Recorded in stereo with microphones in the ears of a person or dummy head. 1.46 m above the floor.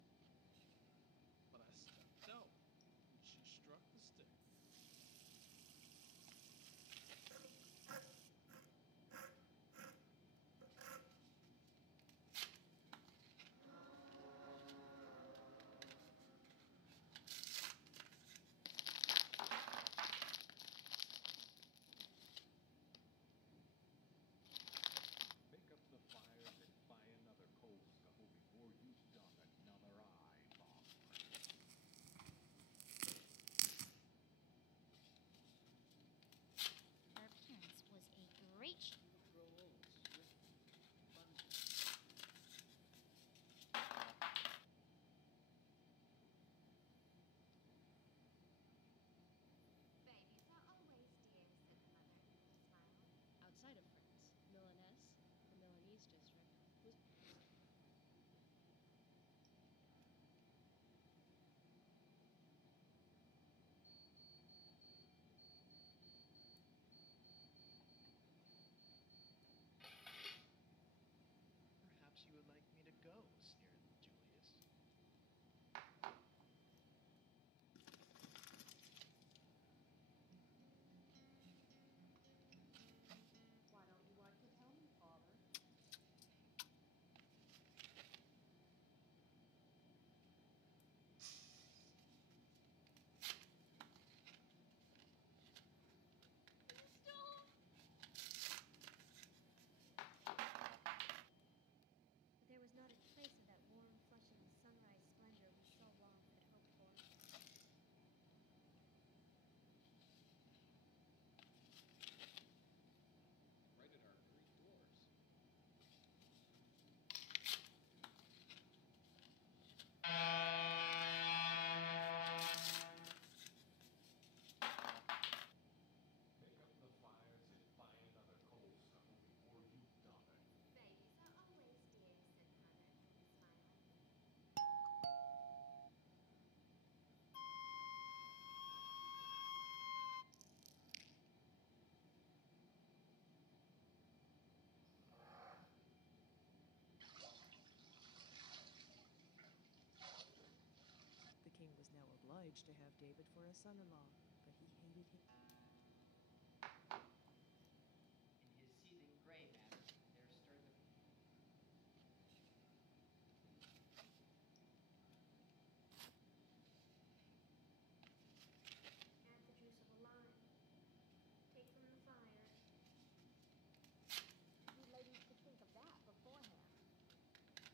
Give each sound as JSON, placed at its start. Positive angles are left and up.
{"t": 1.5, "sound": "a man speaking", "side_deg": -60, "distance_m": 1.2}
{"t": 4.4, "sound": "a running tap", "side_deg": -70, "distance_m": 1.5}
{"t": 7.3, "sound": "sawing", "side_deg": -70, "distance_m": 2.5}
{"t": 13.5, "sound": "singing", "side_deg": -70, "distance_m": 4.0}
{"t": 18.6, "sound": "crumpling", "side_deg": 20, "distance_m": 0.5}
{"t": 25.4, "sound": "a man speaking", "side_deg": 10, "distance_m": 2.5}
{"t": 31.3, "sound": "tearing paper", "side_deg": -55, "distance_m": 2.5}
{"t": 37.2, "sound": "a woman speaking", "side_deg": 40, "distance_m": 1.0}
{"t": 39.0, "sound": "a man speaking", "side_deg": 35, "distance_m": 3.5}
{"t": 49.9, "sound": "a woman speaking", "side_deg": -85, "distance_m": 3.0}
{"t": 53.4, "sound": "a woman speaking", "side_deg": 30, "distance_m": 0.9}
{"t": 57.0, "sound": "a whoosh", "side_deg": 40, "distance_m": 7.0}
{"t": 63.8, "sound": "an alarm clock", "side_deg": -10, "distance_m": 5.5}
{"t": 69.8, "sound": "dishes clattering", "side_deg": 0, "distance_m": 3.5}
{"t": 71.8, "sound": "a man speaking", "side_deg": -5, "distance_m": 1.8}
{"t": 77.8, "sound": "crumpling", "side_deg": 75, "distance_m": 2.5}
{"t": 80.3, "sound": "a guitar", "side_deg": -50, "distance_m": 1.5}
{"t": 83.7, "sound": "a woman speaking", "side_deg": -10, "distance_m": 3.5}
{"t": 85.3, "sound": "a splash", "side_deg": 75, "distance_m": 0.5}
{"t": 91.2, "sound": "breaking glass", "side_deg": -60, "distance_m": 3.5}
{"t": 96.7, "sound": "crying", "side_deg": 85, "distance_m": 1.0}
{"t": 102.4, "sound": "a woman speaking", "side_deg": -40, "distance_m": 2.0}
{"t": 107.1, "sound": "crushing", "side_deg": 45, "distance_m": 6.0}
{"t": 113.6, "sound": "a man speaking", "side_deg": 45, "distance_m": 4.5}
{"t": 117.1, "sound": "chewing", "side_deg": 35, "distance_m": 1.9}
{"t": 120.0, "sound": "a car horn", "side_deg": 45, "distance_m": 4.5}
{"t": 126.3, "sound": "a man speaking", "side_deg": -10, "distance_m": 8.5}
{"t": 130.6, "sound": "a woman speaking", "side_deg": -60, "distance_m": 5.5}
{"t": 134.6, "sound": "a doorbell", "side_deg": -80, "distance_m": 0.7}
{"t": 137.3, "sound": "a flute", "side_deg": 80, "distance_m": 0.9}
{"t": 140.3, "sound": "scissors", "side_deg": -45, "distance_m": 5.5}
{"t": 144.8, "sound": "a cat meowing", "side_deg": -20, "distance_m": 3.5}
{"t": 147.0, "sound": "a splash", "side_deg": -30, "distance_m": 0.7}
{"t": 151.4, "sound": "a woman speaking", "side_deg": 50, "distance_m": 0.5}
{"t": 155.3, "sound": "a guitar", "side_deg": -80, "distance_m": 3.0}
{"t": 158.4, "sound": "a man speaking", "side_deg": -5, "distance_m": 9.0}
{"t": 159.7, "sound": "a microwave", "side_deg": -45, "distance_m": 0.8}
{"t": 165.9, "sound": "chopping", "side_deg": -60, "distance_m": 0.5}
{"t": 169.2, "sound": "a woman speaking", "side_deg": -45, "distance_m": 6.0}
{"t": 174.8, "sound": "a woman speaking", "side_deg": -15, "distance_m": 1.4}